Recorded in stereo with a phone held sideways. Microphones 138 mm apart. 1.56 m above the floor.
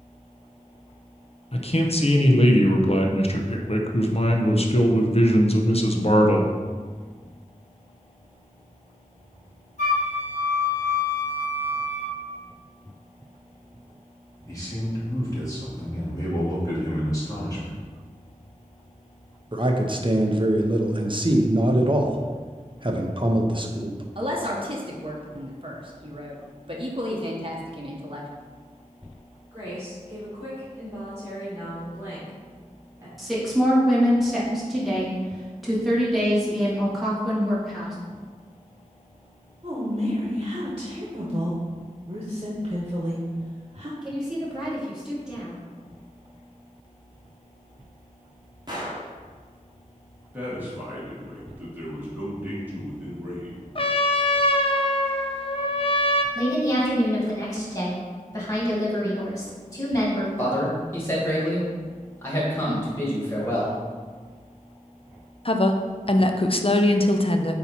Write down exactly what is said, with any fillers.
"I can't see any lady," replied Mister Pickwick, whose mind was filled with visions of Missus Bardell. He seemed moved at something, and Mabel looked at him in astonishment. For I could stand very little and see not at all, having pummeled the school. A less artistic work than the first you wrote, but equally fantastic and intellectual. Grace gave a quick, involuntary nod and blank. Six more women sentenced today to thirty days in Occoquan workhouse. Oh, Mary, how terrible, Ruth said pitifully. How can you see the bride if you stoop down? Satisfied anyway that there was no danger within range. Late in the afternoon of the next day, behind a livery horse, two men were... Father, he said gravely, I had come to bid you farewell. Hover, and let cook slowly until tender.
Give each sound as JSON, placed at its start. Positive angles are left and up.
{"t": 1.5, "sound": "a man speaking", "side_deg": 45, "distance_m": 0.7}
{"t": 9.8, "sound": "a flute", "side_deg": 55, "distance_m": 2.0}
{"t": 14.5, "sound": "a man speaking", "side_deg": 25, "distance_m": 2.5}
{"t": 19.5, "sound": "a man speaking", "side_deg": -35, "distance_m": 0.5}
{"t": 24.1, "sound": "a woman speaking", "side_deg": -40, "distance_m": 1.0}
{"t": 29.5, "sound": "a woman speaking", "side_deg": -20, "distance_m": 2.5}
{"t": 33.2, "sound": "a woman speaking", "side_deg": 0, "distance_m": 1.9}
{"t": 39.6, "sound": "a woman speaking", "side_deg": -40, "distance_m": 1.0}
{"t": 44.0, "sound": "a woman speaking", "side_deg": -5, "distance_m": 2.5}
{"t": 48.7, "sound": "a gunshot", "side_deg": -30, "distance_m": 1.3}
{"t": 50.3, "sound": "a man speaking", "side_deg": -10, "distance_m": 2.0}
{"t": 53.8, "sound": "a trumpet", "side_deg": 40, "distance_m": 0.5}
{"t": 56.4, "sound": "a woman speaking", "side_deg": 25, "distance_m": 2.0}
{"t": 60.4, "sound": "a man speaking", "side_deg": 15, "distance_m": 2.0}
{"t": 65.5, "sound": "a woman speaking", "side_deg": 40, "distance_m": 0.5}